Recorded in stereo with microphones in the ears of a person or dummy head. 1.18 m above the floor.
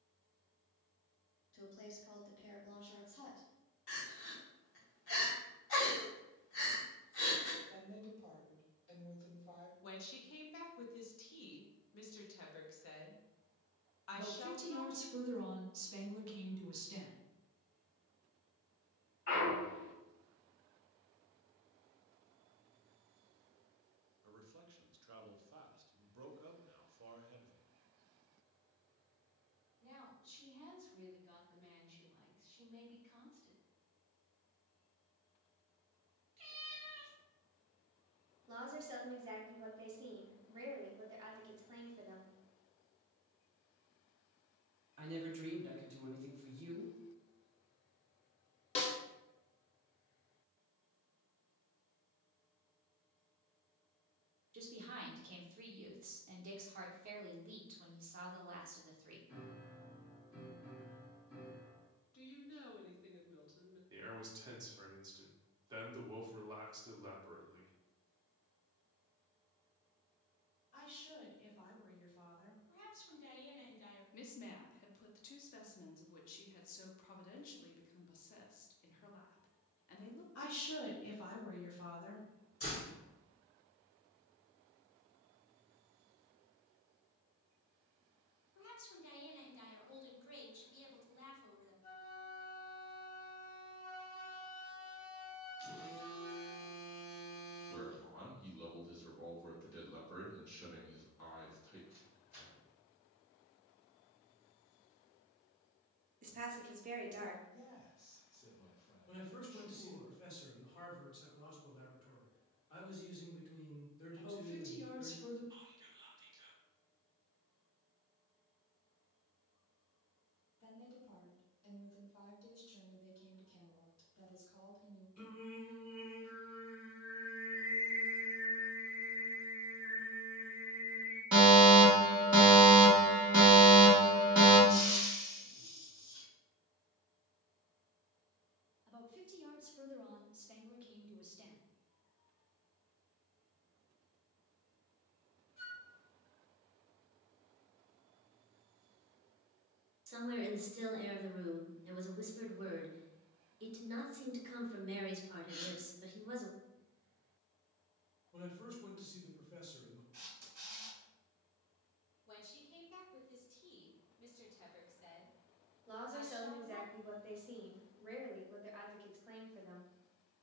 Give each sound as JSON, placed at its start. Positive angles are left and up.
{"t": 1.5, "sound": "a woman speaking", "side_deg": 65, "distance_m": 1.0}
{"t": 3.9, "sound": "crying", "side_deg": 65, "distance_m": 1.3}
{"t": 7.7, "sound": "a woman speaking", "side_deg": 65, "distance_m": 1.5}
{"t": 9.8, "sound": "a woman speaking", "side_deg": 70, "distance_m": 0.7}
{"t": 14.1, "sound": "a woman speaking", "side_deg": -75, "distance_m": 0.6}
{"t": 19.3, "sound": "a clunk", "side_deg": 50, "distance_m": 1.3}
{"t": 24.2, "sound": "a man speaking", "side_deg": -80, "distance_m": 0.5}
{"t": 29.8, "sound": "a woman speaking", "side_deg": 35, "distance_m": 1.9}
{"t": 36.4, "sound": "a cat meowing", "side_deg": -30, "distance_m": 0.5}
{"t": 38.5, "sound": "a woman speaking", "side_deg": -20, "distance_m": 0.6}
{"t": 45.0, "sound": "a woman speaking", "side_deg": -30, "distance_m": 0.9}
{"t": 48.8, "sound": "a snare drum", "side_deg": 30, "distance_m": 0.8}
{"t": 54.5, "sound": "a woman speaking", "side_deg": -45, "distance_m": 0.6}
{"t": 59.3, "sound": "a piano", "side_deg": 25, "distance_m": 2.0}
{"t": 62.1, "sound": "a woman speaking", "side_deg": 60, "distance_m": 0.7}
{"t": 63.9, "sound": "a man speaking", "side_deg": -20, "distance_m": 0.6}
{"t": 70.7, "sound": "a woman speaking", "side_deg": 40, "distance_m": 1.6}
{"t": 72.7, "sound": "a woman speaking", "side_deg": 50, "distance_m": 1.2}
{"t": 74.1, "sound": "a woman speaking", "side_deg": 45, "distance_m": 0.5}
{"t": 80.3, "sound": "a woman speaking", "side_deg": 80, "distance_m": 0.7}
{"t": 82.6, "sound": "a door slam", "side_deg": 45, "distance_m": 1.4}
{"t": 88.5, "sound": "a woman speaking", "side_deg": 75, "distance_m": 1.0}
{"t": 91.8, "sound": "a flute", "side_deg": 40, "distance_m": 1.6}
{"t": 95.6, "sound": "a phone buzzing", "side_deg": 10, "distance_m": 1.0}
{"t": 97.7, "sound": "a man speaking", "side_deg": 20, "distance_m": 1.6}
{"t": 101.9, "sound": "a microwave", "side_deg": 35, "distance_m": 1.8}
{"t": 106.2, "sound": "a woman speaking", "side_deg": -40, "distance_m": 0.6}
{"t": 107.5, "sound": "a man speaking", "side_deg": 20, "distance_m": 1.0}
{"t": 109.1, "sound": "a man speaking", "side_deg": 40, "distance_m": 1.5}
{"t": 114.2, "sound": "a woman speaking", "side_deg": 65, "distance_m": 1.5}
{"t": 115.5, "sound": "whispering", "side_deg": -25, "distance_m": 0.6}
{"t": 120.6, "sound": "a woman speaking", "side_deg": 75, "distance_m": 2.0}
{"t": 125.2, "sound": "singing", "side_deg": 5, "distance_m": 1.1}
{"t": 131.3, "sound": "a fire alarm", "side_deg": -5, "distance_m": 1.2}
{"t": 134.7, "sound": "frying", "side_deg": 75, "distance_m": 1.2}
{"t": 138.9, "sound": "a woman speaking", "side_deg": -10, "distance_m": 0.6}
{"t": 145.6, "sound": "a flute", "side_deg": 35, "distance_m": 1.1}
{"t": 150.1, "sound": "a woman speaking", "side_deg": -30, "distance_m": 0.6}
{"t": 155.5, "sound": "a gasp", "side_deg": 65, "distance_m": 1.5}
{"t": 158.3, "sound": "a man speaking", "side_deg": 15, "distance_m": 1.1}
{"t": 160.1, "sound": "a camera shutter", "side_deg": -45, "distance_m": 1.0}
{"t": 162.3, "sound": "a woman speaking", "side_deg": 75, "distance_m": 1.3}
{"t": 165.9, "sound": "a woman speaking", "side_deg": -10, "distance_m": 0.9}